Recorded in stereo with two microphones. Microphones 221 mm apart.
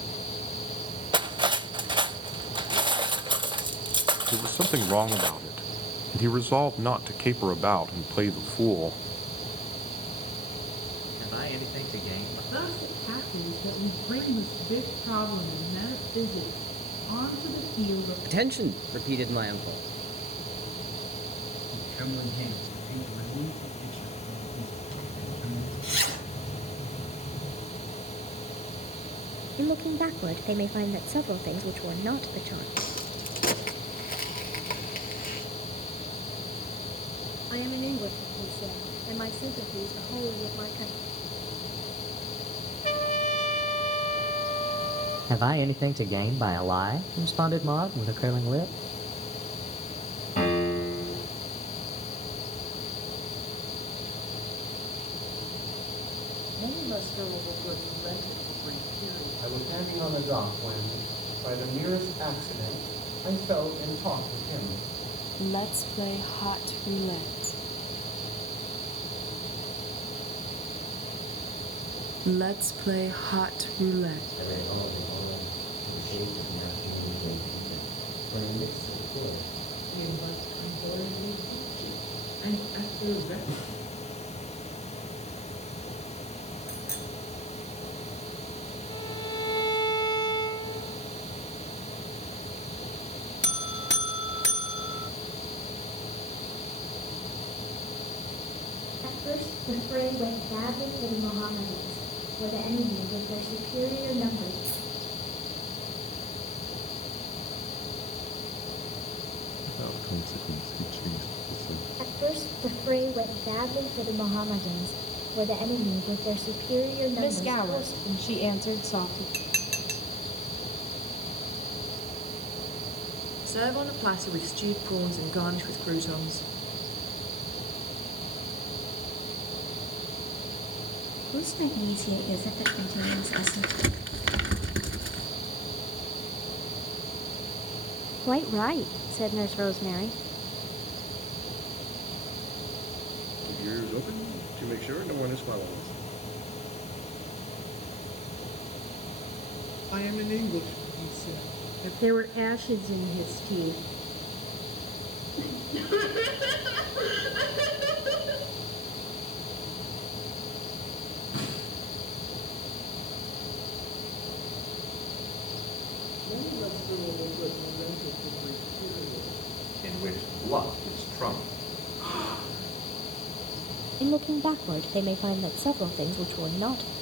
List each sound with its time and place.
1.1 s cutlery clinking: 20° right (ahead or behind), 0.8 m
4.3 s a man speaking: 10° right (ahead or behind), 0.6 m
11.2 s a man speaking: 70° left (ahead or behind), 2 m
12.5 s a woman speaking: 80° left, 2 m
18.2 s a man speaking: 45° right (ahead or behind), 0.6 m
21.7 s a man speaking: 70° left (ahead or behind), 8 m
24.9 s a zipper: 65° left (ahead or behind), 4 m
29.6 s a woman speaking: 45° right (ahead or behind), 0.5 m
32.8 s a crack: 40° left (ahead or behind), 2 m
37.5 s a woman speaking: 20° left (ahead or behind), 2 m
42.8 s a trumpet: 35° left (ahead or behind), 1.7 m
45.3 s a man speaking: 15° right (ahead or behind), 0.8 m
50.4 s a piano: 35° left (ahead or behind), 9.5 m
56.6 s a woman speaking: 10° right (ahead or behind), 4 m
59.4 s a man speaking: 20° right (ahead or behind), 8.5 m
65.4 s a woman speaking: 25° left (ahead or behind), 0.8 m
72.2 s a woman speaking: 65° right (ahead or behind), 0.5 m
74.4 s a man speaking: 50° left (ahead or behind), 6 m
79.9 s a woman speaking: 65° left (ahead or behind), 5 m
83.5 s a snare drum: 30° left (ahead or behind), 7.5 m
86.7 s a bicycle bell: 45° left (ahead or behind), 3.5 m
88.9 s a violin: 20° left (ahead or behind), 0.9 m
93.4 s a buzzer: 55° left (ahead or behind), 0.7 m
99.0 s a woman speaking: 5° right (ahead or behind), 8.5 m
104.6 s a dropped coin: 45° left (ahead or behind), 7 m
109.7 s a man speaking: 70° left (ahead or behind), 0.9 m
112.0 s a woman speaking: 20° right (ahead or behind), 1.9 m
117.2 s a woman speaking: 30° left (ahead or behind), 2 m
119.3 s dishes clattering: 45° right (ahead or behind), 0.6 m
123.5 s a woman speaking: 70° right (ahead or behind), 1.5 m
131.3 s a woman speaking: 60° left (ahead or behind), 2.5 m
132.7 s crumpling: 60° right (ahead or behind), 1.4 m
138.3 s a woman speaking: 5° left (ahead or behind), 0.5 m
143.4 s a man speaking: 60° right (ahead or behind), 1.0 m
149.9 s a woman speaking: 35° left (ahead or behind), 1.8 m
152.0 s a woman speaking: 70° right (ahead or behind), 1.0 m
155.4 s laughter: 70° left (ahead or behind), 5 m
161.3 s a snare drum: 60° left (ahead or behind), 7.5 m
166.2 s a woman speaking: 85° left, 5 m
169.8 s a man speaking: 5° left (ahead or behind), 7 m
172.0 s a gasp: 5° left (ahead or behind), 6 m
174.0 s a woman speaking: 25° right (ahead or behind), 0.9 m